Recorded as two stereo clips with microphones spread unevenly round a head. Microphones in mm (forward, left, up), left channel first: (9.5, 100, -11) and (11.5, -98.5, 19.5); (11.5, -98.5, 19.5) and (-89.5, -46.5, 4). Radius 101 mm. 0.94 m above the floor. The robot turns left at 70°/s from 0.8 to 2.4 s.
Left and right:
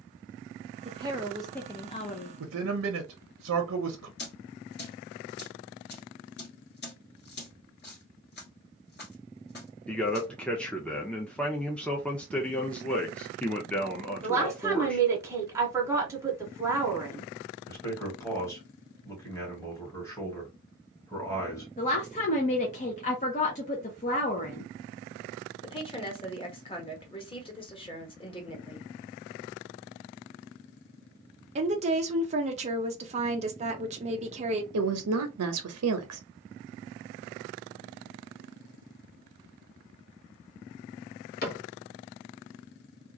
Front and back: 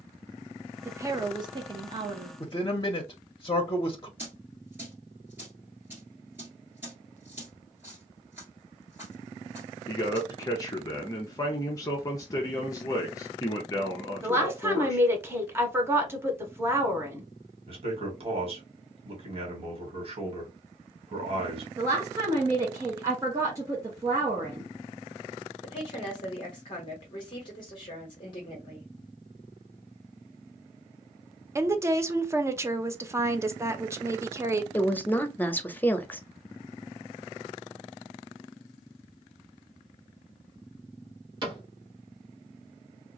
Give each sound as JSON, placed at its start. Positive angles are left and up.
{"t": 0.8, "sound": "a woman speaking", "azimuth_deg": -150, "distance_m": 0.6}
{"t": 2.4, "sound": "a man speaking", "azimuth_deg": -85, "distance_m": 0.7}
{"t": 4.2, "sound": "a dropped coin", "azimuth_deg": 75, "distance_m": 1.1}
{"t": 9.9, "sound": "a man speaking", "azimuth_deg": 25, "distance_m": 0.6}
{"t": 14.2, "sound": "a woman speaking", "azimuth_deg": -170, "distance_m": 1.0}
{"t": 17.7, "sound": "a man speaking", "azimuth_deg": 160, "distance_m": 1.5}
{"t": 21.8, "sound": "a woman speaking", "azimuth_deg": 105, "distance_m": 0.6}
{"t": 25.6, "sound": "a woman speaking", "azimuth_deg": 35, "distance_m": 1.1}
{"t": 31.6, "sound": "a woman speaking", "azimuth_deg": -150, "distance_m": 0.7}
{"t": 34.7, "sound": "a woman speaking", "azimuth_deg": -105, "distance_m": 0.7}
{"t": 41.4, "sound": "a cupboard door", "azimuth_deg": 110, "distance_m": 0.9}